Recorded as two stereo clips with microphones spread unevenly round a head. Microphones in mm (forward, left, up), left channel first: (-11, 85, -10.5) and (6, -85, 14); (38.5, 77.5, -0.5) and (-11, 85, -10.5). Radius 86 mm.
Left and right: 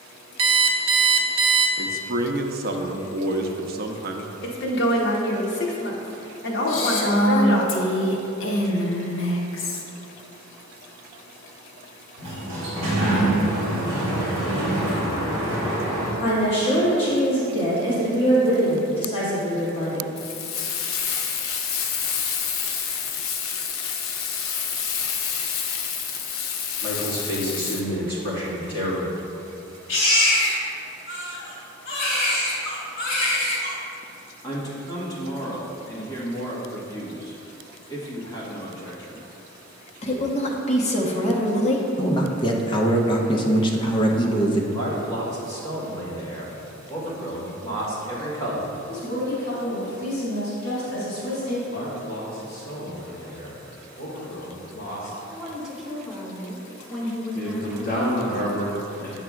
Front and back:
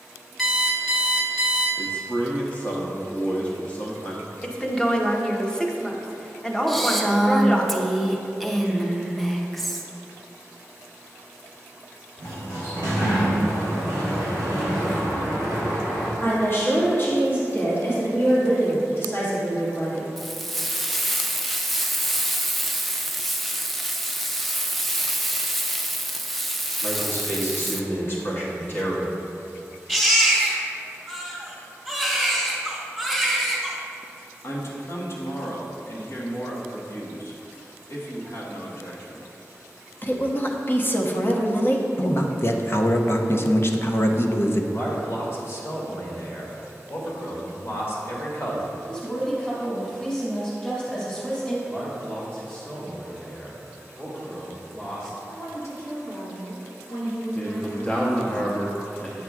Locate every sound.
0.4 s an alarm clock: 75° right, 0.8 m
1.8 s a man speaking: 80° right, 0.6 m
4.4 s a woman speaking: 65° left, 1.1 m
6.7 s a woman speaking: 75° left, 0.9 m
12.2 s a sliding door: 35° right, 2 m
16.2 s a woman speaking: 35° left, 2.0 m
20.2 s frying: 80° left, 0.6 m
26.8 s a man speaking: 30° left, 1.9 m
29.9 s a baby crying: 70° left, 1.9 m
34.4 s a man speaking: 25° left, 1.4 m
40.0 s a woman speaking: 40° left, 0.9 m
42.0 s a man speaking: 30° left, 0.7 m
44.7 s a man speaking: 25° left, 2 m
48.9 s a woman speaking: 65° left, 2 m
51.7 s a man speaking: 55° left, 1.7 m
55.3 s a woman speaking: straight ahead, 2.0 m
57.4 s a man speaking: 55° left, 0.8 m